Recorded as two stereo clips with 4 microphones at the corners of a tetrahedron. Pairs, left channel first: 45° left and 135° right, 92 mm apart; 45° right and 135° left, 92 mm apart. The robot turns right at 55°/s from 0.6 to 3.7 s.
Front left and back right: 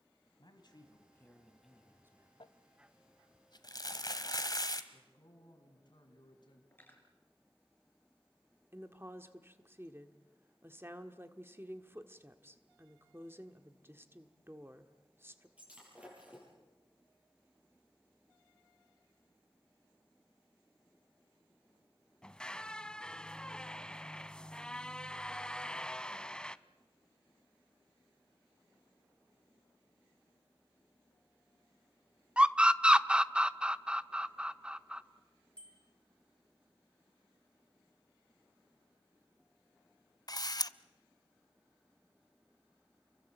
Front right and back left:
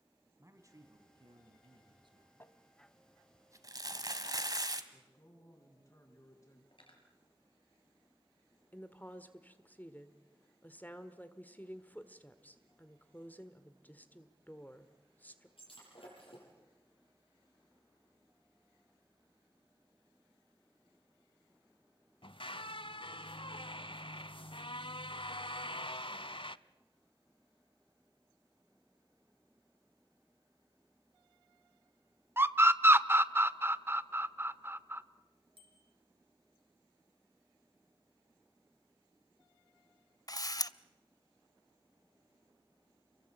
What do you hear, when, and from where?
0.4 s a man speaking: 80° left, 3 m; by 2.3 s 170° left, 3 m
2.4 s crumpling: 20° left, 1.4 m; by 4.8 s 90° left, 1.4 m
4.9 s a man speaking: 10° left, 5 m
6.7 s cutlery clinking: 25° right, 5 m
8.7 s a woman speaking: 95° right, 1.4 m
15.6 s breaking glass: 60° right, 9 m
22.2 s a squeak: 35° right, 0.6 m
32.4 s a scream: 155° left, 0.8 m
35.6 s a bicycle bell: 125° left, 4 m
40.3 s a camera shutter: straight ahead, 0.6 m